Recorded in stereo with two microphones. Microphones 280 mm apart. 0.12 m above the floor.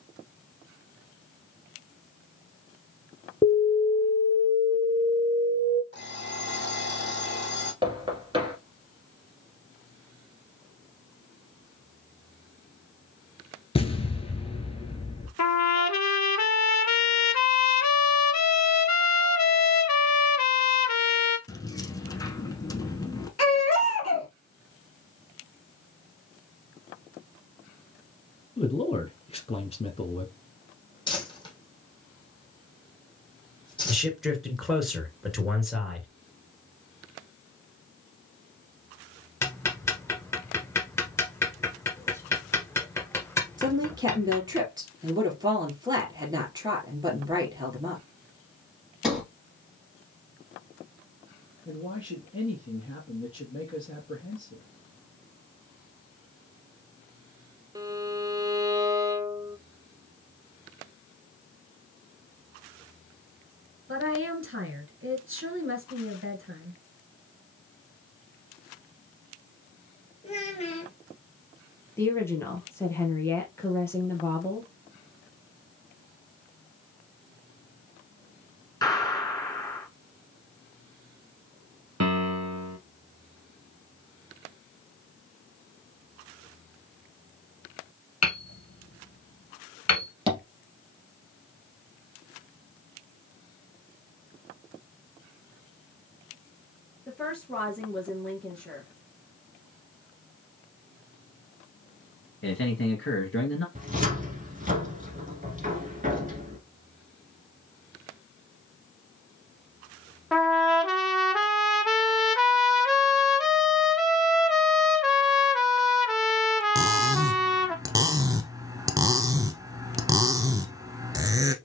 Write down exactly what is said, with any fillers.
Good Lord, exclaimed Smith-Oldwick. The ship drifted closer, but to one side. Suddenly, Captain Bill tripped and would have fallen flat had not Trot and Button-Bright held him up. But why should anything happen that should make us apprehensive? But I am tired. It surely must be near bedtime. The original, said Henriette, caressing the bauble. The first rising was in Lincolnshire. If anything occurs during the night.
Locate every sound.
3.4 s an alarm: 15° left (ahead or behind), 0.9 m
5.9 s an alarm clock: 40° left (ahead or behind), 3 m
7.8 s knocking: 15° right (ahead or behind), 1.9 m
13.8 s an explosion: 20° left (ahead or behind), 0.9 m
15.4 s a trumpet: 75° left (ahead or behind), 0.6 m
21.5 s keys jangling: 15° left (ahead or behind), 0.8 m
23.4 s a baby crying: 60° left (ahead or behind), 1.9 m
28.6 s a man speaking: 20° left (ahead or behind), 1.1 m
31.1 s crumpling: 15° left (ahead or behind), 3 m
33.9 s a man speaking: centre (ahead or behind), 2.0 m
39.4 s ticking: 10° left (ahead or behind), 1.8 m
43.6 s a woman speaking: 15° right (ahead or behind), 2.5 m
49.0 s a sliding door: centre (ahead or behind), 3 m
51.6 s a man speaking: 20° left (ahead or behind), 3 m
57.8 s a violin: 15° right (ahead or behind), 0.5 m
63.9 s a woman speaking: 50° right (ahead or behind), 1.9 m
70.2 s a child speaking: 20° left (ahead or behind), 2.5 m
72.0 s a woman speaking: 10° left (ahead or behind), 2.5 m
78.8 s a gunshot: 15° left (ahead or behind), 1.7 m
82.0 s a piano: 65° right (ahead or behind), 0.7 m
88.2 s hammering: 65° left (ahead or behind), 2 m
90.3 s tapping: 20° right (ahead or behind), 1.5 m
97.1 s a woman speaking: 5° left (ahead or behind), 2.5 m
102.4 s a man speaking: 45° left (ahead or behind), 1.7 m
103.8 s a cupboard door: 30° right (ahead or behind), 1.2 m
110.3 s a trumpet: centre (ahead or behind), 0.8 m
116.8 s cutlery clinking: 10° right (ahead or behind), 0.7 m